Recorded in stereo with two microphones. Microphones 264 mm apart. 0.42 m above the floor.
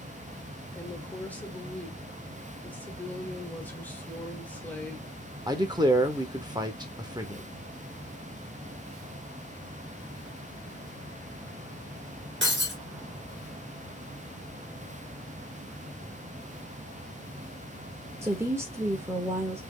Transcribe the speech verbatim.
In the course of a week, the civilian was her sworn slave. I declare we could fight a frigate. So these three for a while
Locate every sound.
0.8 s a woman speaking: 5° left (ahead or behind), 1.5 m
5.5 s a man speaking: 15° right (ahead or behind), 0.8 m
12.4 s breaking glass: 45° right (ahead or behind), 1.9 m
18.2 s a woman speaking: 10° right (ahead or behind), 0.8 m